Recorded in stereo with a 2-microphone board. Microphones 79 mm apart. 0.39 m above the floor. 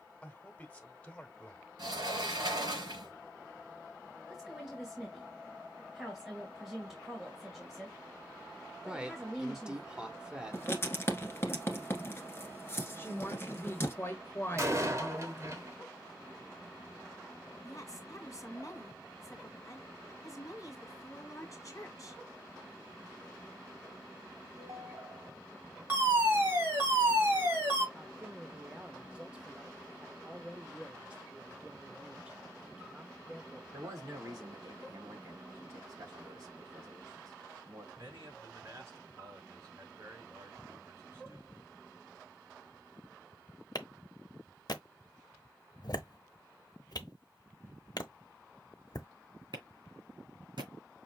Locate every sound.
0.2 s a man speaking: 20° left (ahead or behind), 1.2 m
1.8 s a sliding door: 60° right (ahead or behind), 4 m
4.3 s a woman speaking: 5° right (ahead or behind), 1.9 m
8.8 s a man speaking: 10° right (ahead or behind), 1.0 m
10.5 s writing: 30° left (ahead or behind), 1.2 m
13.0 s a woman speaking: 30° left (ahead or behind), 1.6 m
14.5 s a door slam: 40° right (ahead or behind), 1.2 m
17.6 s a woman speaking: 40° left (ahead or behind), 1.7 m
24.6 s a ringtone: 60° right (ahead or behind), 1.8 m
25.9 s a fire alarm: 30° right (ahead or behind), 4 m
27.9 s a man speaking: 15° right (ahead or behind), 0.8 m
33.7 s a man speaking: 45° right (ahead or behind), 4 m
38.0 s a man speaking: 35° right (ahead or behind), 4.5 m
43.8 s a clap: 55° left (ahead or behind), 0.9 m
49.5 s a clap: 70° right (ahead or behind), 3.5 m